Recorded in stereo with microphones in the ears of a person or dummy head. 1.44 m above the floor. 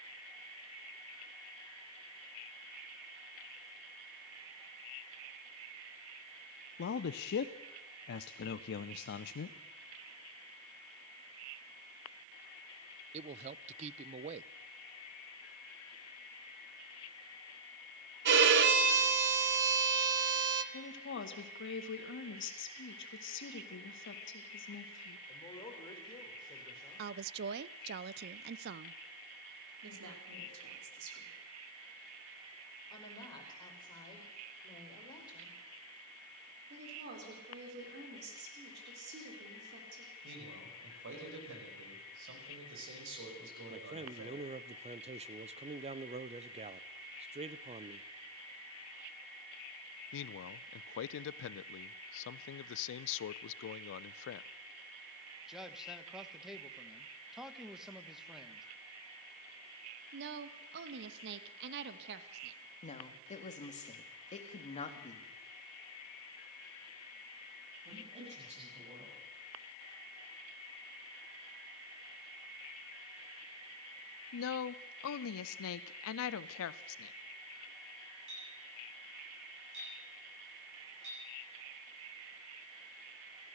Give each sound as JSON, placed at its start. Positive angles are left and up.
{"t": 6.8, "sound": "a man speaking", "side_deg": 55, "distance_m": 0.7}
{"t": 13.1, "sound": "a man speaking", "side_deg": -35, "distance_m": 0.6}
{"t": 18.2, "sound": "a violin", "side_deg": -55, "distance_m": 1.4}
{"t": 20.7, "sound": "a woman speaking", "side_deg": 60, "distance_m": 2.0}
{"t": 25.3, "sound": "a man speaking", "side_deg": 25, "distance_m": 4.0}
{"t": 27.0, "sound": "a woman speaking", "side_deg": -55, "distance_m": 0.6}
{"t": 29.8, "sound": "a woman speaking", "side_deg": -70, "distance_m": 4.5}
{"t": 32.9, "sound": "a woman speaking", "side_deg": 20, "distance_m": 5.0}
{"t": 36.7, "sound": "a woman speaking", "side_deg": -50, "distance_m": 4.0}
{"t": 40.2, "sound": "a man speaking", "side_deg": -65, "distance_m": 5.5}
{"t": 43.7, "sound": "a man speaking", "side_deg": -30, "distance_m": 0.7}
{"t": 50.1, "sound": "a man speaking", "side_deg": 60, "distance_m": 0.5}
{"t": 55.5, "sound": "a man speaking", "side_deg": -5, "distance_m": 1.3}
{"t": 60.1, "sound": "a woman speaking", "side_deg": -60, "distance_m": 1.2}
{"t": 62.8, "sound": "a woman speaking", "side_deg": 35, "distance_m": 2.0}
{"t": 67.8, "sound": "a man speaking", "side_deg": -30, "distance_m": 8.0}
{"t": 74.3, "sound": "a woman speaking", "side_deg": 80, "distance_m": 0.8}
{"t": 78.3, "sound": "a clink", "side_deg": -65, "distance_m": 9.5}